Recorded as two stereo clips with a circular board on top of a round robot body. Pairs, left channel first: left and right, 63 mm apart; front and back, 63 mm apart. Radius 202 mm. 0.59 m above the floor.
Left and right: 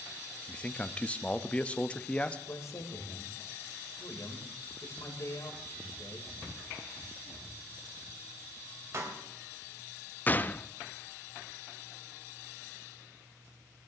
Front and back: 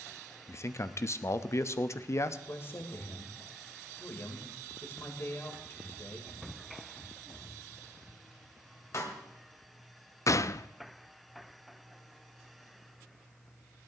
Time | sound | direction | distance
0.5 | a man speaking | 25° left | 1.1 m
2.5 | a man speaking | 50° left | 3.5 m
8.9 | a pop | 45° right | 2 m
10.3 | a gunshot | 30° left | 0.7 m